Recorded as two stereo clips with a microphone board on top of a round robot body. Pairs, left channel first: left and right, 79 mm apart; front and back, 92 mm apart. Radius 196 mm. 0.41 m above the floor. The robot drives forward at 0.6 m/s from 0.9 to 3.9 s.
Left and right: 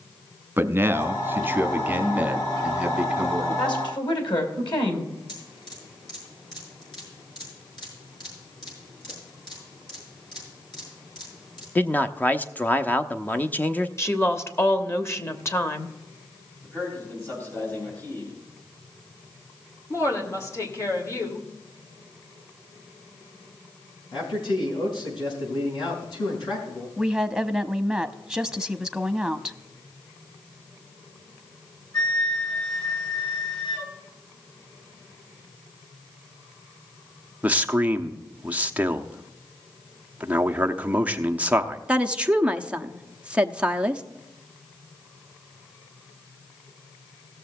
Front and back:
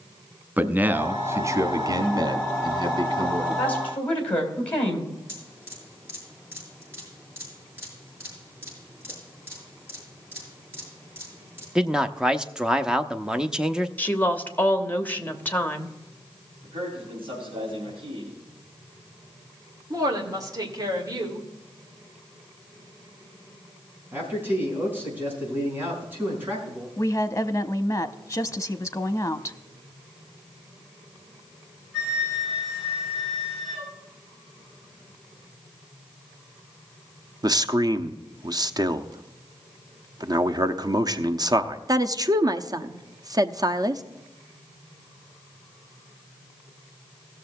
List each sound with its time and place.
0.6 s a man speaking: 125° right, 1.4 m; by 3.5 s 165° right, 2.5 m
3.6 s a woman speaking: 75° left, 4 m
5.3 s dripping: 115° left, 6.5 m
11.8 s a man speaking: 110° left, 1.0 m
14.0 s a woman speaking: 60° left, 1.6 m
16.6 s a man speaking: 160° left, 3.5 m
19.9 s a woman speaking: 135° left, 2.5 m
24.1 s a man speaking: 110° left, 5.5 m
27.0 s a woman speaking: 10° right, 1.1 m
31.9 s a flute: 95° left, 4.5 m
37.4 s a man speaking: 155° right, 1.1 m
41.9 s a woman speaking: 160° right, 1.0 m